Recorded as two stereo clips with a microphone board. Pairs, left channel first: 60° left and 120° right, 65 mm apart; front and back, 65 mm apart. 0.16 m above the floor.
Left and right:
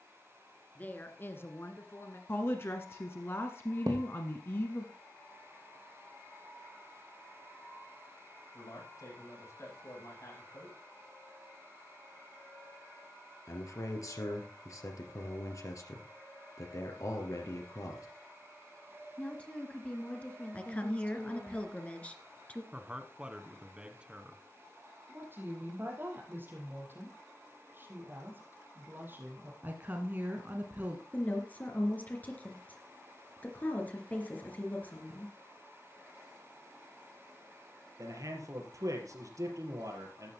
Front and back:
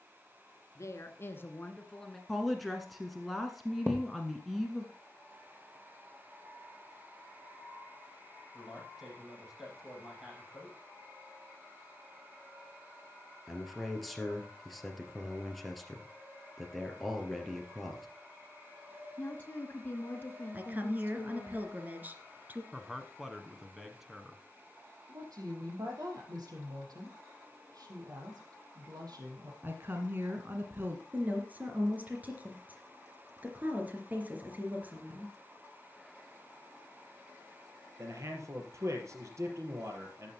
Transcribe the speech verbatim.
There is a wonderful American. Paul addressed his last meeting on the eve of. Mark, take another step toward my hat and coat. I'm afraid, sir, he said to Colonel Winchester, that they're already across. No two could be more different. I come here on a pilgrimage to. Her heart fluttered with a vague terror. What do you mean by that, Mister Morton? She asked, blushing. I come here on a pilgrimage. The notes are almost articulate. The clouds have faces as he looks on them. Then a handful of twigs is dipped in water and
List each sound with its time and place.
0.8 s a woman speaking: 5° left, 1.9 m; by 2.2 s 85° left, 1.6 m
2.3 s a woman speaking: 90° left, 1.4 m
3.9 s a thud: 120° right, 2.5 m
8.5 s a man speaking: 95° left, 8 m
13.5 s a man speaking: 90° left, 2.5 m
19.2 s a woman speaking: 15° left, 1.8 m
20.5 s a woman speaking: 125° left, 2 m
22.7 s a man speaking: 105° right, 1.1 m
25.1 s a woman speaking: 175° right, 4.5 m
29.6 s a woman speaking: 155° right, 1.3 m
31.1 s a woman speaking: 120° left, 3 m
38.0 s a man speaking: 145° right, 3.5 m